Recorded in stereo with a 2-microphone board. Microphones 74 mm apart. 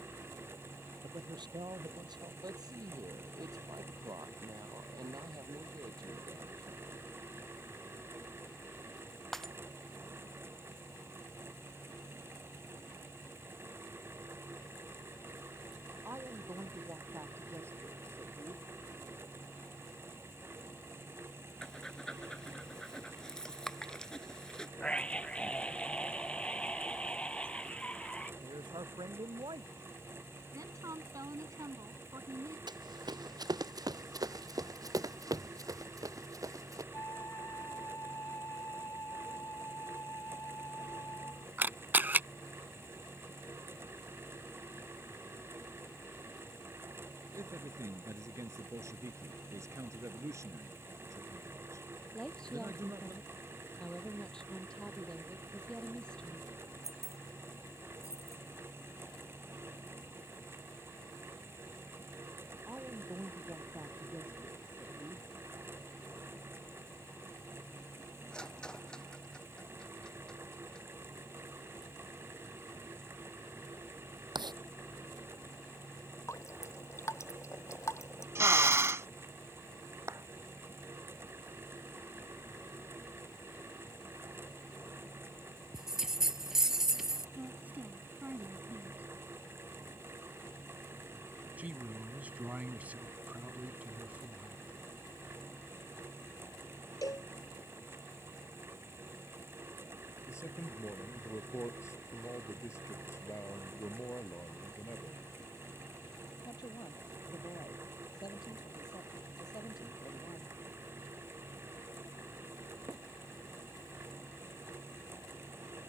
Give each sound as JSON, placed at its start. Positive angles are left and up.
{"t": 1.0, "sound": "a man speaking", "side_deg": -70}
{"t": 2.4, "sound": "a woman speaking", "side_deg": -60}
{"t": 9.3, "sound": "breaking glass", "side_deg": 5}
{"t": 16.1, "sound": "a woman speaking", "side_deg": -30}
{"t": 21.6, "sound": "breathing", "side_deg": 10}
{"t": 24.8, "sound": "a scream", "side_deg": 15}
{"t": 28.4, "sound": "a man speaking", "side_deg": -85}
{"t": 30.5, "sound": "a woman speaking", "side_deg": -50}
{"t": 32.7, "sound": "running footsteps", "side_deg": -70}
{"t": 36.9, "sound": "a flute", "side_deg": 35}
{"t": 41.6, "sound": "a camera shutter", "side_deg": -25}
{"t": 47.3, "sound": "a man speaking", "side_deg": -40}
{"t": 52.1, "sound": "a woman speaking", "side_deg": 10}
{"t": 56.8, "sound": "keys jangling", "side_deg": 40}
{"t": 62.7, "sound": "a woman speaking", "side_deg": -15}
{"t": 68.3, "sound": "a rattle", "side_deg": 10}
{"t": 74.3, "sound": "writing", "side_deg": -80}
{"t": 76.3, "sound": "dripping", "side_deg": 40}
{"t": 78.3, "sound": "a drill", "side_deg": -35}
{"t": 80.1, "sound": "a clap", "side_deg": -40}
{"t": 85.7, "sound": "a bell", "side_deg": -5}
{"t": 87.3, "sound": "a woman speaking", "side_deg": -25}
{"t": 91.6, "sound": "a man speaking", "side_deg": -20}
{"t": 97.0, "sound": "a cowbell", "side_deg": 55}
{"t": 100.3, "sound": "a man speaking", "side_deg": 40}
{"t": 106.5, "sound": "a woman speaking", "side_deg": 60}
{"t": 112.9, "sound": "hammering", "side_deg": -35}